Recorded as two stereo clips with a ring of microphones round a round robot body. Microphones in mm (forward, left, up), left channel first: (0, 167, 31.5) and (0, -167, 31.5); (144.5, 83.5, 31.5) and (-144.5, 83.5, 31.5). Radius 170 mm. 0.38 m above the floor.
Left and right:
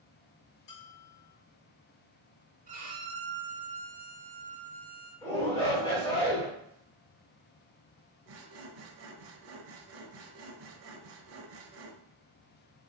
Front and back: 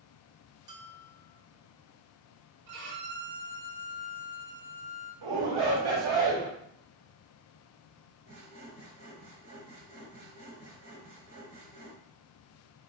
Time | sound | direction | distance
0.7 | a bell | 105° left | 0.8 m
2.7 | a violin | 160° right | 2.0 m
5.2 | a shout | 170° left | 1.5 m
8.3 | sawing | 115° right | 0.7 m